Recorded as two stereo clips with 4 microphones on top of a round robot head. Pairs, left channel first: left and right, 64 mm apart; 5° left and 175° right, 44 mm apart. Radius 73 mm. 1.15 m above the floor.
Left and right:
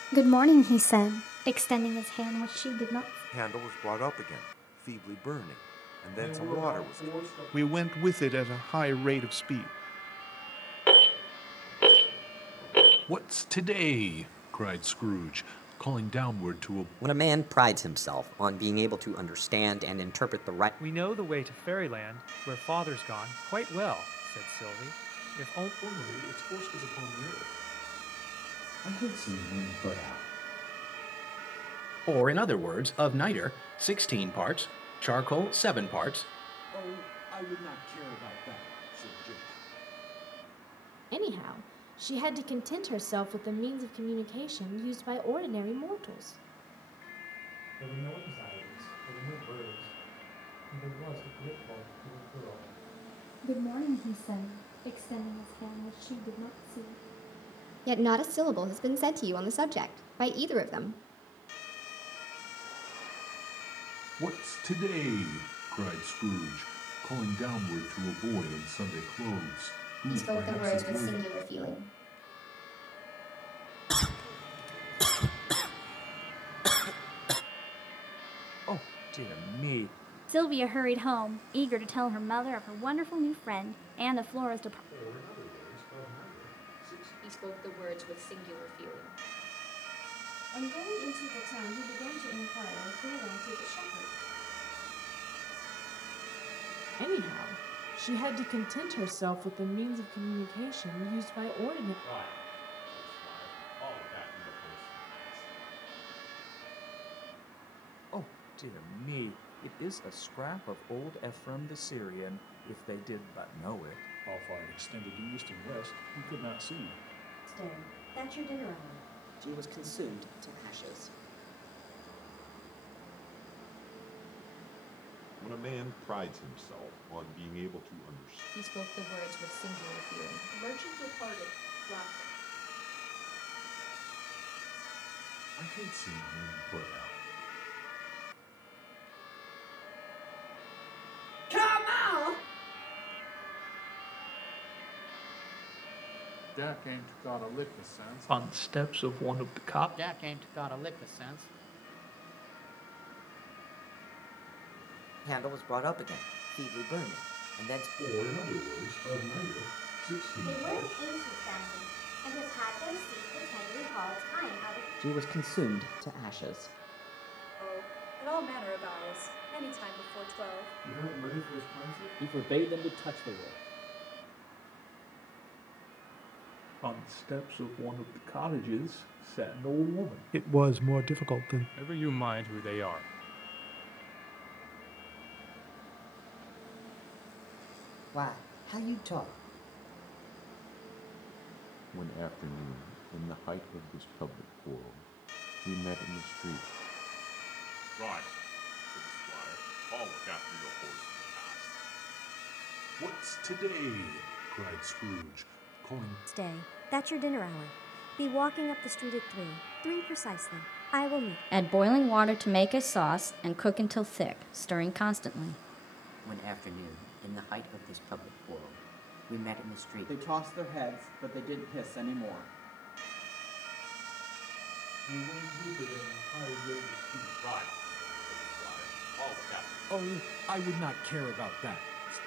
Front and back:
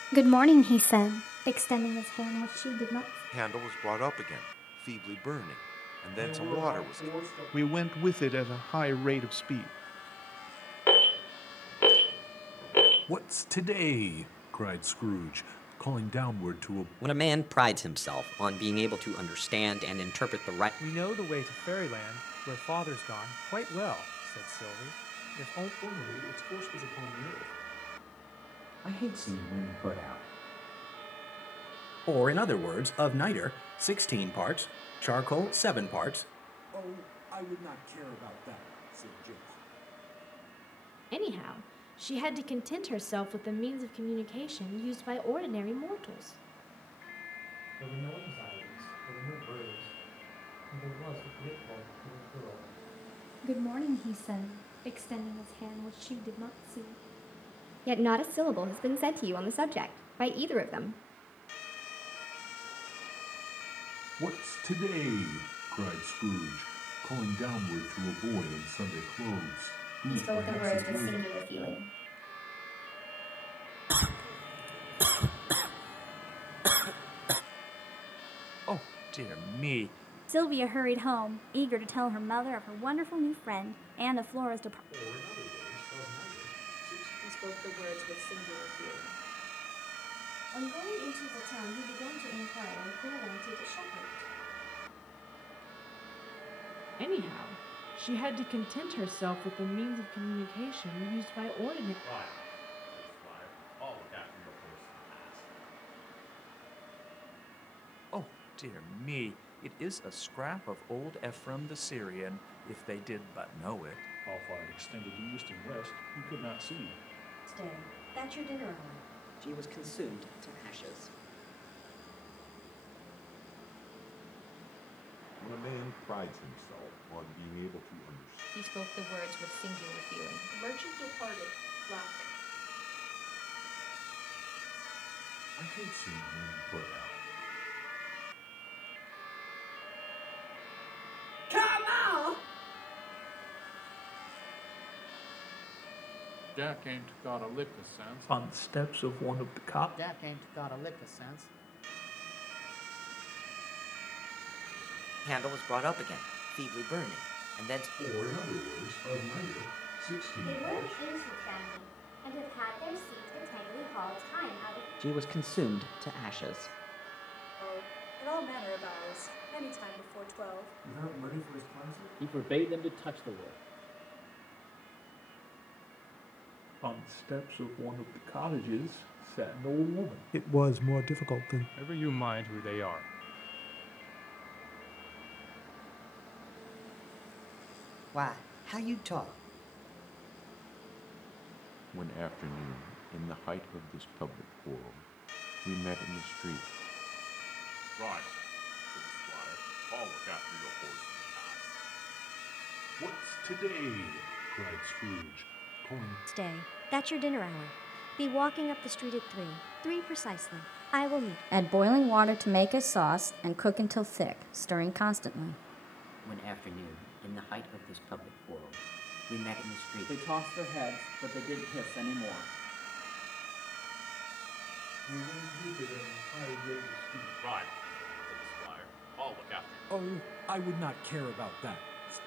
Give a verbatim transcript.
Good morning, he said, extending his hand, which she did not. The candle was brought up again, feebly burning, and then some water was given. We went with it at a high rate of speed. What's today? Cried Scrooge, calling downward to a... When a man prides himself on being able to understand and interpret the right... We know the way to Fairyland, where Father's gone, quite well, said Sylvie. If only its course was upon the earth. I hate seeing wind put out. Or, in other words, of niter, sixteen parts, charcoal, seven parts. Oh, I would not care about that, said Jim. Anyhow, she had to content herself with the means of communication used by ordinary mortals. There were no anxieties, there were no birds, and there was a grateful little girl. Good morning, he said, extending his hand, which she did not see. Yet not a syllable has been said to you on the subject, by either of them. What's today? Cried Scrooge, calling downward to a boy in Sunday clothes. He spoke the words with singular feeling. Oh, dear me. Sylvia hurried home, eager to tell her mother of her wonderful new friend and of Flora's departure. He spoke the words with singular feeling. On going into the town, he began to inquire who wanted a shepherd. Anyhow, she had to content herself with the means of communication used by ordinary... Right. All of that from the first. Oh, dear me. It is a scrap of old Ephraim the Syrian, if they did but know it. How far it extended east and west, we could not see. Stay. That's your dinner hour. She was consumed to ashes. When a man prides himself on being able to understand. He spoke the words with singular feeling. The merchant departed, laughing. I hate seeing wind put out. Jack ain't got a lick of sense. On the steps of one of the cops. Jack ain't got a lick of sense. The candle was brought up again, feebly burning, and then... Or, in other words, of niter, sixteen. They were an ancient family, and have had their seat attending all time out of... She was consumed to ashes. Oh, in all manner of hours, any time before twelve. You heard murder for his concert? He forbade them to touch the wood. On the steps of one of the cottages sat an old woman. It was more difficult than... Never you mind who they are. Why, how you talk? One afternoon, in the height of this public quarrel, we met in the street. Right, said the squire. I'll look after your horse in the past. What's today? Cried Scrooge. Stay. That's your dinner hour. Be walking up the street at three. Three precisely. I will meet. Add boiling water to make a sauce and cook until thick, stirring constantly. One afternoon, in the height of this public quarrel, we met in the street. They tossed their heads, but they didn't hiss anymore. We went with it at a high rate of speed. Right. I'll look out. Oh, I would not care about that.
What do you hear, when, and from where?
0.1 s a woman speaking: 90° left, 0.7 m; by 3.2 s 20° right, 1.5 m
3.3 s a man speaking: 100° left, 0.7 m
6.1 s a man speaking: 150° left, 8.5 m
7.5 s a man speaking: 10° right, 0.6 m
10.9 s an alarm: 30° left, 5 m
13.1 s a man speaking: 15° left, 0.7 m
17.0 s a man speaking: 85° right, 0.7 m
20.8 s a man speaking: 25° right, 0.6 m
25.8 s a man speaking: 30° left, 3.5 m
28.8 s a man speaking: 115° left, 2.5 m
32.1 s a man speaking: 20° left, 1.1 m
36.7 s a man speaking: 165° left, 2.5 m
41.1 s a woman speaking: 95° right, 1.7 m
47.8 s a man speaking: 70° left, 5 m
53.4 s a woman speaking: 100° left, 2 m
57.9 s a woman speaking: 120° right, 1.0 m
64.2 s a man speaking: 165° right, 2.0 m
70.1 s a woman speaking: 45° left, 6 m
73.9 s a cough: 170° left, 0.5 m
78.7 s a man speaking: 105° left, 0.9 m
80.3 s a woman speaking: 155° right, 0.6 m
84.9 s a man speaking: 90° left, 4.5 m
87.2 s a woman speaking: 170° left, 4 m
90.5 s a woman speaking: 140° left, 9 m
97.0 s a woman speaking: 115° right, 1.8 m
102.0 s a man speaking: 70° left, 8.5 m
108.1 s a man speaking: 95° left, 1.0 m
114.3 s a man speaking: 100° right, 2.0 m
117.5 s a woman speaking: 115° left, 7.5 m
119.4 s a man speaking: 75° right, 3 m
125.4 s a man speaking: 15° right, 1.1 m
128.6 s a woman speaking: 120° left, 1.7 m
130.5 s a woman speaking: 120° left, 5 m
135.6 s a man speaking: 40° left, 3.5 m
141.5 s a shout: 145° left, 7.5 m
146.6 s a man speaking: 135° left, 1.8 m
148.3 s a man speaking: 20° right, 1.6 m
150.0 s a man speaking: 20° right, 1.1 m
155.2 s a man speaking: 90° left, 1.4 m
158.0 s a man speaking: 105° left, 8 m
160.4 s a woman speaking: 35° left, 8 m
165.0 s a man speaking: 75° left, 1.0 m
167.6 s a woman speaking: 30° left, 5.5 m
170.8 s a man speaking: 155° left, 9 m
172.2 s a man speaking: 105° right, 2 m
176.8 s a man speaking: 150° right, 1.5 m
180.3 s a man speaking: 25° right, 0.5 m
181.8 s a man speaking: 10° left, 0.6 m
188.1 s a man speaking: 100° left, 1.7 m
191.9 s a man speaking: 75° left, 0.8 m
198.0 s a man speaking: 175° left, 1.7 m
203.0 s a man speaking: 55° right, 2 m
206.3 s a woman speaking: 70° left, 0.6 m
211.5 s a woman speaking: 175° left, 0.7 m
216.2 s a man speaking: 50° right, 2.5 m
220.1 s a woman speaking: 135° right, 2.0 m
225.1 s a man speaking: 65° left, 6 m
227.4 s a man speaking: 115° left, 3 m
229.9 s a man speaking: 150° right, 1.0 m